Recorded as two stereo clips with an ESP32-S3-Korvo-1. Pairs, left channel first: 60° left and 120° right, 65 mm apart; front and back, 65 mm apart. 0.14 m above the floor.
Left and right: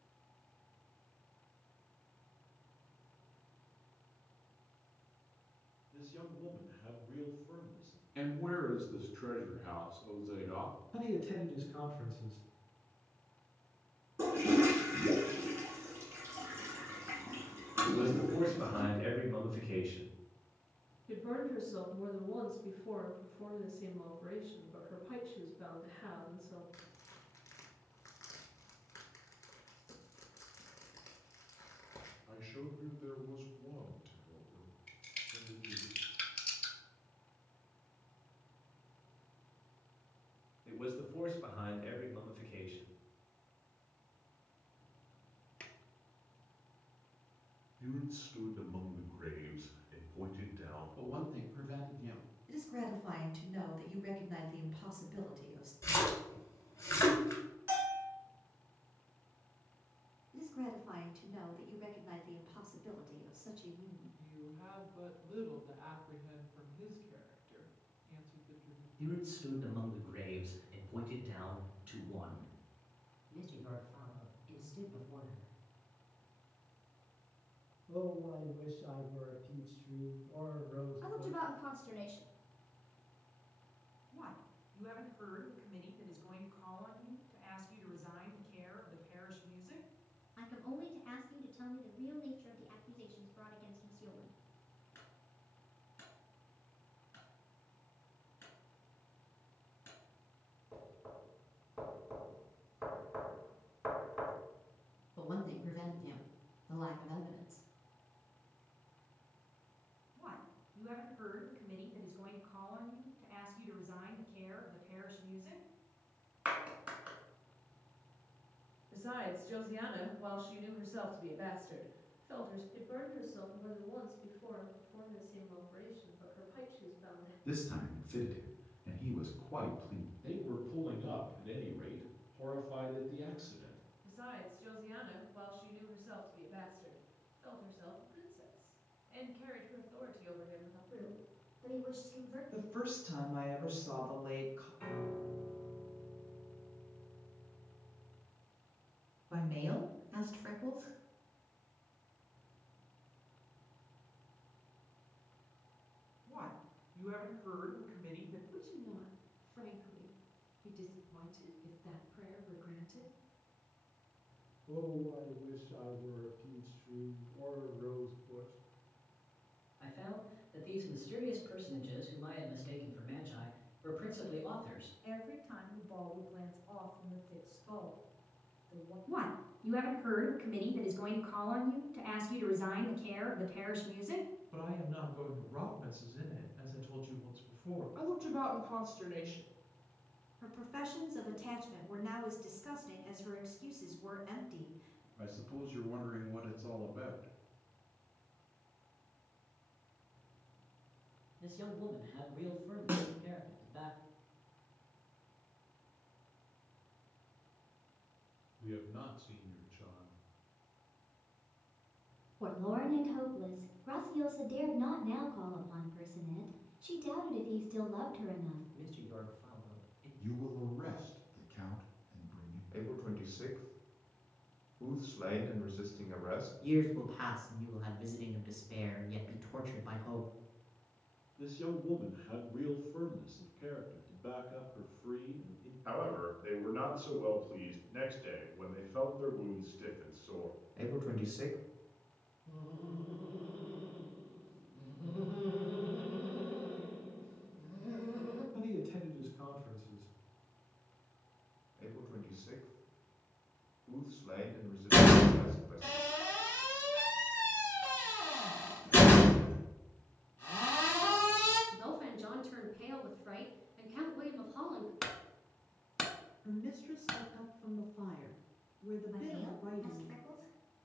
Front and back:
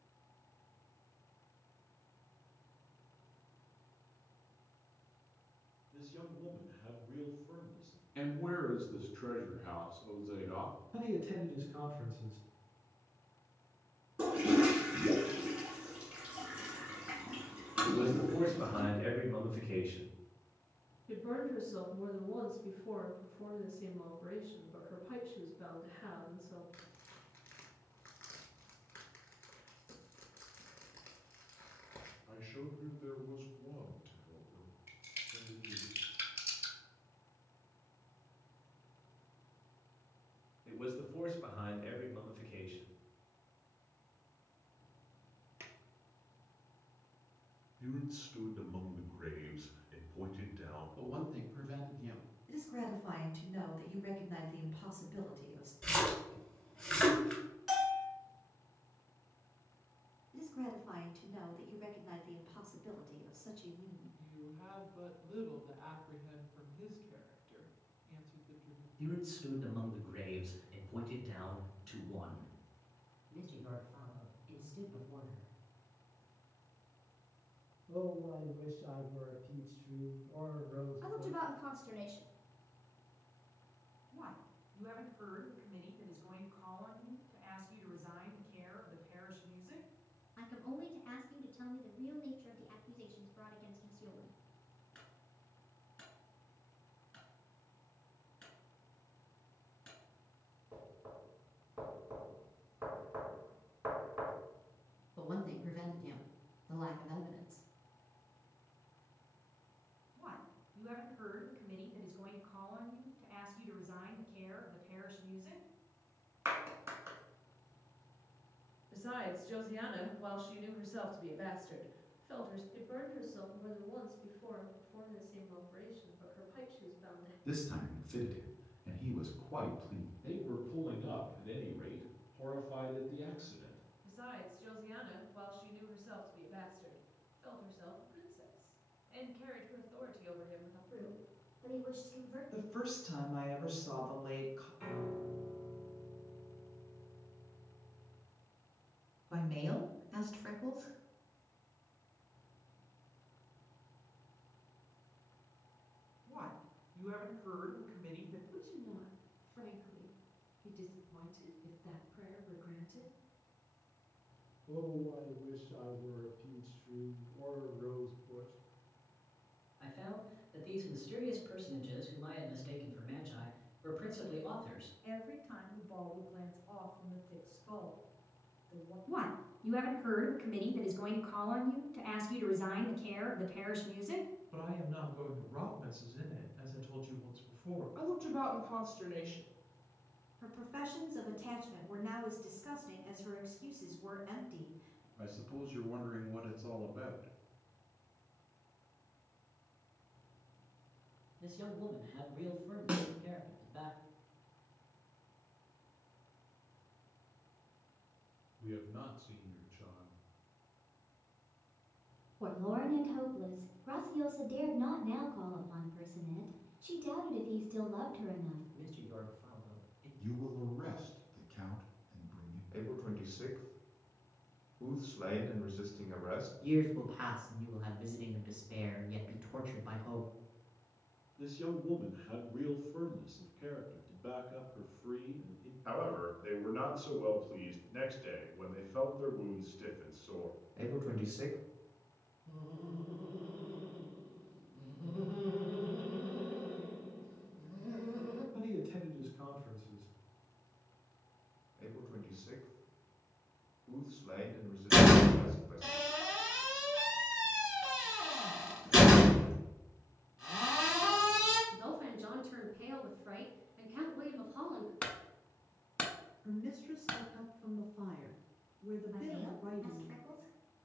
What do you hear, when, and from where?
5.9 s a man speaking: 40° left, 1.8 m
8.2 s a man speaking: 35° right, 1.1 m
10.9 s a man speaking: 130° left, 1.7 m
14.2 s a toilet flushing: 115° right, 1.7 m
17.8 s a man speaking: 25° right, 1.9 m
21.1 s a woman speaking: 5° right, 1.7 m
26.7 s tearing paper: 45° left, 0.8 m
32.3 s a man speaking: 35° right, 1.7 m
34.9 s a crack: 130° left, 0.9 m
40.6 s a man speaking: 35° left, 1.2 m
45.6 s a drawer: 130° left, 0.6 m
47.8 s a man speaking: 105° right, 1.4 m
51.0 s a woman speaking: 115° right, 1.8 m
52.5 s a woman speaking: 45° right, 1.9 m
55.8 s a splash: 75° left, 1.3 m
57.7 s a bell: 95° right, 1.6 m
60.3 s a woman speaking: 65° right, 1.4 m
64.2 s a woman speaking: 105° right, 1.1 m
69.0 s a man speaking: 85° right, 1.9 m
73.3 s a woman speaking: 160° left, 1.7 m
77.9 s a man speaking: 140° left, 1.8 m
81.0 s a woman speaking: 110° left, 1.1 m
84.1 s a woman speaking: 145° left, 1.2 m
90.4 s a woman speaking: 10° left, 1.7 m
95.0 s a clunk: 65° left, 2 m
100.7 s knocking: 155° left, 1.4 m
105.2 s a woman speaking: 60° left, 1.6 m
110.2 s a woman speaking: 140° right, 1.2 m
116.5 s a clap: 175° right, 1.3 m
118.9 s a woman speaking: 85° right, 1.5 m
122.7 s a woman speaking: 70° left, 1.6 m
127.5 s a man speaking: 60° left, 1.2 m
130.2 s a man speaking: 45° right, 1.8 m
134.0 s a woman speaking: 130° right, 1.4 m
140.9 s a woman speaking: 30° right, 1.4 m
142.5 s a woman speaking: 85° right, 1.9 m
144.8 s a piano: 90° left, 1.7 m
149.3 s a woman speaking: 90° right, 1.2 m
156.3 s a woman speaking: 135° right, 1.2 m
158.5 s a woman speaking: 5° left, 1.3 m
164.7 s a man speaking: 80° right, 1.8 m
169.8 s a man speaking: 65° left, 1.8 m
175.0 s a woman speaking: 50° right, 1.5 m
179.1 s a woman speaking: 80° right, 1.2 m
184.5 s a woman speaking: 140° right, 1.4 m
187.9 s a woman speaking: 60° right, 1.6 m
190.4 s a woman speaking: 175° left, 1.2 m
195.2 s a man speaking: 125° right, 1.8 m
201.4 s a man speaking: 140° right, 1.7 m
202.9 s a snare drum: 130° right, 0.6 m
208.6 s a man speaking: 135° left, 1.4 m
212.4 s a woman speaking: 170° right, 1.1 m
218.7 s a woman speaking: 155° left, 1.1 m
220.2 s a man speaking: 70° left, 2.0 m
222.7 s a man speaking: 30° left, 1.1 m
226.6 s a man speaking: 135° left, 1.1 m
231.4 s a man speaking: 100° left, 1.1 m
235.8 s a man speaking: 105° right, 1.1 m
240.8 s a man speaking: 140° left, 1.1 m
242.5 s laughter: 10° left, 1.5 m
248.5 s a man speaking: 130° left, 1.2 m
251.8 s a man speaking: 35° left, 1.1 m
254.9 s a door slam: 105° left, 1.4 m
261.7 s a woman speaking: 165° left, 1.6 m
265.0 s a clunk: 10° right, 0.5 m
266.4 s a woman speaking: 110° left, 1.8 m
269.1 s a woman speaking: 135° left, 1.9 m